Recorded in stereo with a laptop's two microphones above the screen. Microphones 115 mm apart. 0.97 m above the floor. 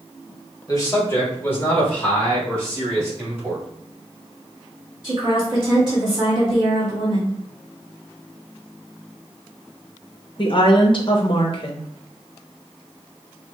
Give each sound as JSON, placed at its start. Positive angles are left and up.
{"t": 0.7, "sound": "a man speaking", "side_deg": 35, "distance_m": 1.2}
{"t": 5.0, "sound": "a woman speaking", "side_deg": -40, "distance_m": 2.0}
{"t": 10.4, "sound": "a woman speaking", "side_deg": 45, "distance_m": 0.7}